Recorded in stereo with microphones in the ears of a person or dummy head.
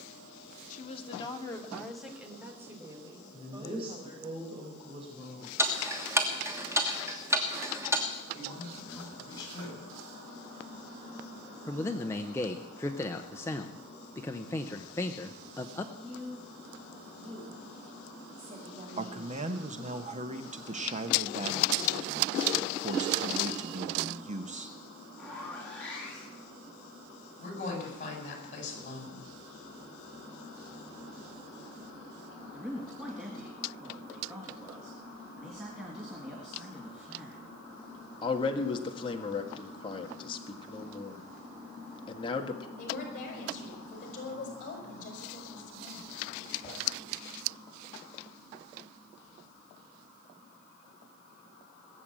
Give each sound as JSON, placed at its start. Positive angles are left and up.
{"t": 0.7, "sound": "a woman speaking", "side_deg": 40, "distance_m": 2.0}
{"t": 3.3, "sound": "a woman speaking", "side_deg": -30, "distance_m": 4.5}
{"t": 5.6, "sound": "ticking", "side_deg": -10, "distance_m": 1.4}
{"t": 8.3, "sound": "a man speaking", "side_deg": 20, "distance_m": 9.0}
{"t": 11.7, "sound": "a man speaking", "side_deg": 10, "distance_m": 0.8}
{"t": 15.9, "sound": "a woman speaking", "side_deg": -35, "distance_m": 5.5}
{"t": 19.0, "sound": "a man speaking", "side_deg": -35, "distance_m": 0.9}
{"t": 25.2, "sound": "a zipper", "side_deg": 5, "distance_m": 8.5}
{"t": 27.4, "sound": "a woman speaking", "side_deg": 40, "distance_m": 8.5}
{"t": 32.5, "sound": "a man speaking", "side_deg": -5, "distance_m": 2.0}
{"t": 38.2, "sound": "a man speaking", "side_deg": 25, "distance_m": 1.6}
{"t": 42.8, "sound": "a woman speaking", "side_deg": 45, "distance_m": 6.0}
{"t": 46.6, "sound": "a whoosh", "side_deg": 25, "distance_m": 7.0}